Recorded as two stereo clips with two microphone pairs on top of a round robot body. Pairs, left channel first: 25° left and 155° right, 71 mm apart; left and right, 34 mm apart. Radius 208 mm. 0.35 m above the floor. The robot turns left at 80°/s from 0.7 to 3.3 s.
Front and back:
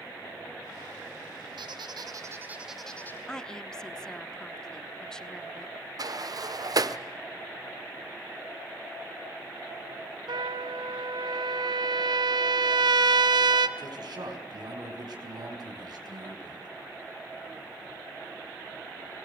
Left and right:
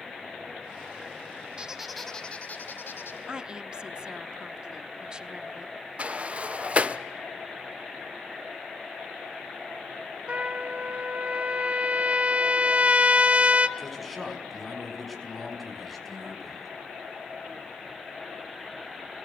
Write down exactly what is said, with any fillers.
I am, said Sarah promptly when she remembered it. Such a shock, the honor of which belonged to his dear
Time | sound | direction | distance
1.6 | a squeak | 150° right | 1.8 m
3.3 | a woman speaking | 40° right | 1.3 m
6.0 | a sliding door | 135° right | 1.3 m
10.3 | a trumpet | 145° right | 0.9 m
13.8 | a man speaking | straight behind | 5.5 m